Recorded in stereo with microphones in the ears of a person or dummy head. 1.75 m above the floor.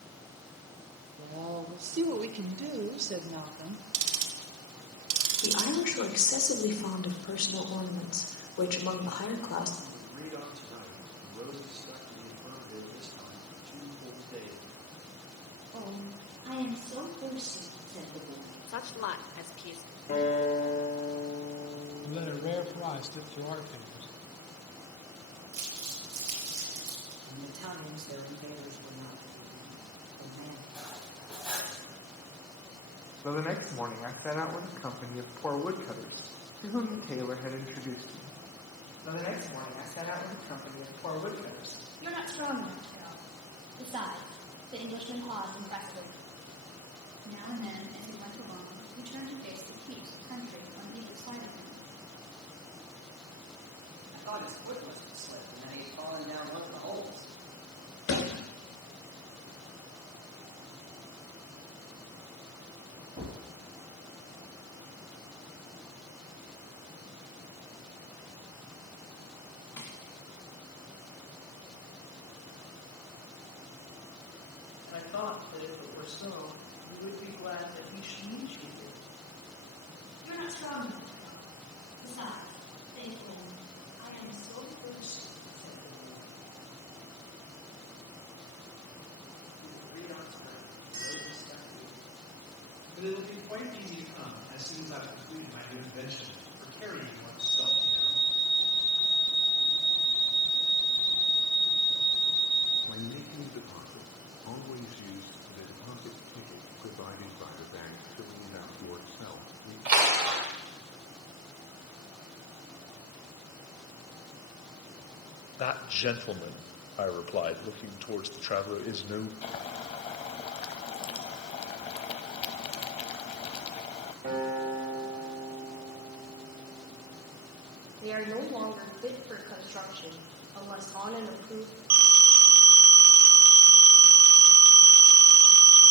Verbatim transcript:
Well, we'll see what we can do, said Malcolm. The Irish were excessively fond of personal ornaments, which among the higher class... Read on tonight. Rose is stuck to the affirmative this time for two full days. Oh, I am so thirsty, said the boy. Such luck as peace. Let a rare fry slip through our fingers. In the Italians, their invaders were not the men. So the next morning I set out with a company of poor woodcutters, to whom the tailor had introduced me. So the next morning I set out with a company of poor woodcutters. You're not strong enough, Carol. Besides, the Englishman paused impressively. Now and then, as he went along, he turned to face the peaks of country on either side of him. I thought his foot must have slipped, and then he'd fallen down one of the holes. I thought that if it were so, we would be glad that he should meet you here. You're not strong enough. Besides, thank you. I am so thirsty. Read on tonight. But it will be quite easy to come as soon as I've completed my new invention for carrying oneself here. When making a deposit, always use the deposit ticket provided by the bank filling it out yourself. That gentleman, I replied, looking towards the traveler, is no... They are no longer fit for construction unless on an approved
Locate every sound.
1.2 s a woman speaking: 40° right (ahead or behind), 0.5 m
3.9 s ticking: 65° right (ahead or behind), 0.9 m
5.4 s a woman speaking: 65° left (ahead or behind), 1.4 m
9.8 s a man speaking: 35° right (ahead or behind), 1.4 m
15.7 s a woman speaking: 35° right (ahead or behind), 3 m
18.7 s a woman speaking: 70° left (ahead or behind), 0.8 m
20.1 s a guitar: 45° left (ahead or behind), 2 m
22.0 s a man speaking: 35° left (ahead or behind), 0.7 m
25.5 s crumpling: 40° right (ahead or behind), 1.6 m
27.2 s a man speaking: 65° right (ahead or behind), 1.6 m
30.7 s cutlery clinking: 5° right (ahead or behind), 1.0 m
33.2 s a man speaking: 5° left (ahead or behind), 0.8 m
39.0 s a man speaking: 25° left (ahead or behind), 2 m
42.0 s a woman speaking: 25° right (ahead or behind), 1.5 m
47.2 s a woman speaking: 40° right (ahead or behind), 1.2 m
54.1 s a man speaking: 65° right (ahead or behind), 1.6 m
58.1 s a thud: 65° left (ahead or behind), 2.5 m
63.2 s a thud: 30° right (ahead or behind), 3 m
69.8 s tapping: 10° left (ahead or behind), 1.2 m
74.9 s a woman speaking: 65° left (ahead or behind), 2 m
80.2 s a woman speaking: 70° left (ahead or behind), 5 m
83.2 s a woman speaking: 60° left (ahead or behind), 3.5 m
89.6 s a man speaking: 35° left (ahead or behind), 5 m
90.9 s a clink: 20° right (ahead or behind), 3.5 m
93.0 s a man speaking: 5° left (ahead or behind), 4.5 m
97.4 s an alarm: 5° right (ahead or behind), 2.5 m
102.9 s a man speaking: 80° left, 0.7 m
109.8 s a splash: 20° right (ahead or behind), 1.4 m
115.6 s a man speaking: 45° left (ahead or behind), 0.5 m
119.4 s boiling: 40° left (ahead or behind), 0.6 m
124.2 s a guitar: 40° right (ahead or behind), 3 m
128.0 s a woman speaking: 20° right (ahead or behind), 1.5 m
131.9 s a phone ringing: 35° right (ahead or behind), 0.7 m